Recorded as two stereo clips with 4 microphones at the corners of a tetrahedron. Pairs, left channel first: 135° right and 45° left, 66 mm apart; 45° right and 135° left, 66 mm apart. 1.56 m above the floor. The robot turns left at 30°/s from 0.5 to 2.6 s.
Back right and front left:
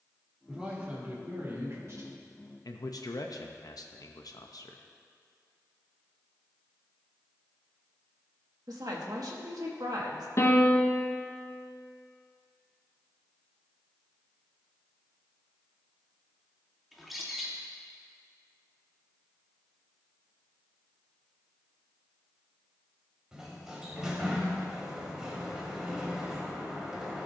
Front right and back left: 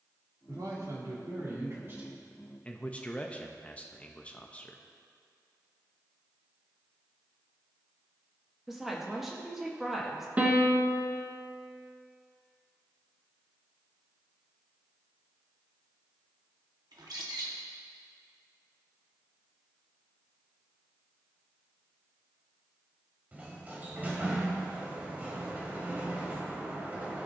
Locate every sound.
0.5 s a man speaking: 125° left, 2.5 m; by 2.1 s 75° left, 2.5 m
2.6 s a man speaking: 115° right, 0.6 m
8.7 s a woman speaking: 50° left, 1.6 m
10.4 s a piano: 165° right, 1.0 m
16.9 s a bird: 135° left, 1.3 m
23.3 s a sliding door: 110° left, 1.5 m